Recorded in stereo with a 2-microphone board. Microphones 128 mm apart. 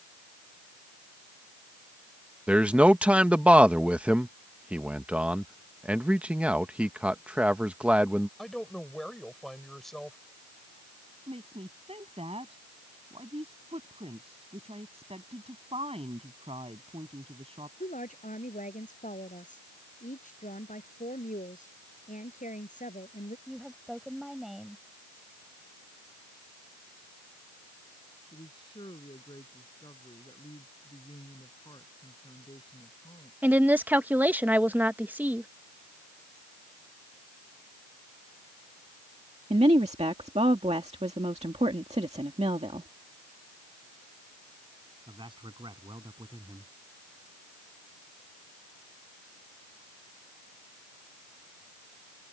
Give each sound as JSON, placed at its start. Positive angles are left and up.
{"t": 2.5, "sound": "a man speaking", "side_deg": -10}
{"t": 8.4, "sound": "a woman speaking", "side_deg": 0}
{"t": 11.3, "sound": "a woman speaking", "side_deg": -50}
{"t": 17.8, "sound": "a woman speaking", "side_deg": 80}
{"t": 23.5, "sound": "a woman speaking", "side_deg": 0}
{"t": 28.3, "sound": "a woman speaking", "side_deg": 40}
{"t": 33.4, "sound": "a woman speaking", "side_deg": -15}
{"t": 39.5, "sound": "a woman speaking", "side_deg": -55}
{"t": 45.1, "sound": "a man speaking", "side_deg": -40}